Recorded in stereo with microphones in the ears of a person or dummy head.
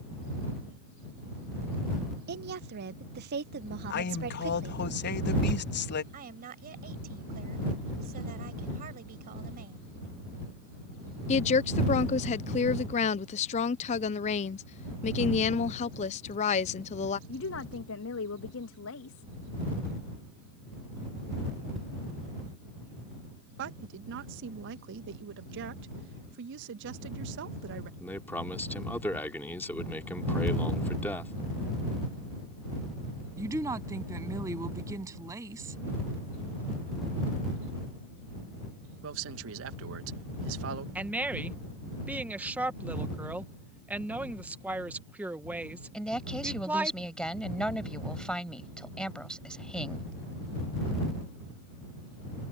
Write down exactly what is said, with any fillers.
In Yathrib, the faith of Muhammad I am spread called quickly. Jose the Beast Slayer. I am not yet eighteen, Claire, so that I can hardly be called a man. He had jerked the bronco's head clear of the ground with a strong tug on the reins, making the animal helpless to rise until the last. You do not think that Millie will begin to lace? But it did not seem likely that you would object, for you suggested yourself that I read. And they promised him other agonies that would make him pray long for death. You do not think that Millie will begin to lace? Twelve centuries afterwards, his follow- And Mary, being a sharp little girl, and knowing the squire's queer ways... In that case, you will lose me again, and none of you will find me till Ambrose is hanged.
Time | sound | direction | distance
2.3 | a woman speaking | 55° right (ahead or behind) | ?
3.9 | a man speaking | 60° left (ahead or behind) | ?
6.1 | a woman speaking | 50° right (ahead or behind) | ?
11.3 | a woman speaking | 40° left (ahead or behind) | ?
17.3 | a woman speaking | 85° left | ?
23.6 | a woman speaking | 70° right (ahead or behind) | ?
28.0 | a man speaking | 10° left (ahead or behind) | ?
33.4 | a woman speaking | 20° right (ahead or behind) | ?
39.0 | a man speaking | 80° right | ?
41.0 | a woman speaking | 10° right (ahead or behind) | ?
45.9 | a woman speaking | 5° left (ahead or behind) | ?